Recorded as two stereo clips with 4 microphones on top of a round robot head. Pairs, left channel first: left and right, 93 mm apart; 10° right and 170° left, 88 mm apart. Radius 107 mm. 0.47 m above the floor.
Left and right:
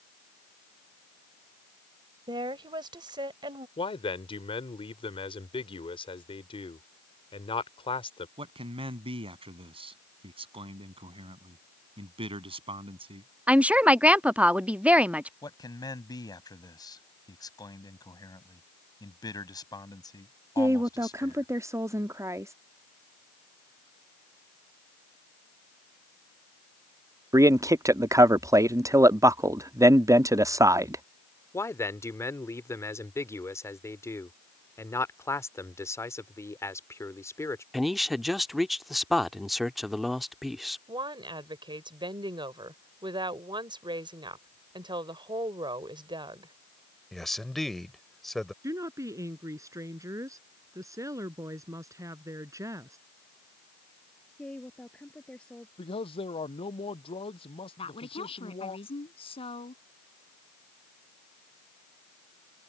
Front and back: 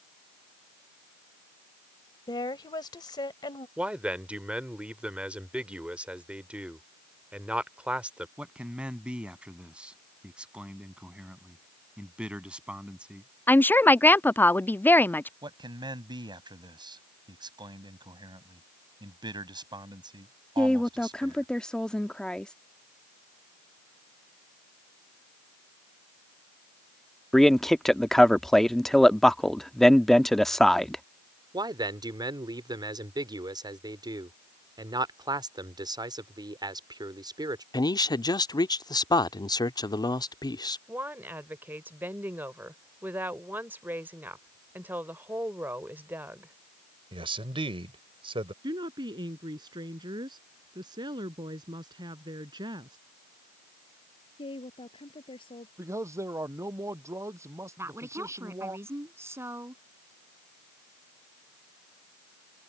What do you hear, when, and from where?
2.3 s a woman speaking: 50° right
3.8 s a man speaking: 95° left
8.4 s a man speaking: 110° right
13.5 s a woman speaking: 35° right
15.4 s a man speaking: 135° left
20.6 s a woman speaking: 85° right
27.3 s a man speaking: 95° right
31.5 s a man speaking: 145° left
37.7 s a man speaking: straight ahead
40.9 s a woman speaking: 120° right
47.1 s a man speaking: straight behind
48.6 s a woman speaking: 145° right
54.4 s a woman speaking: 10° left
55.8 s a man speaking: 110° left
57.8 s a woman speaking: 110° left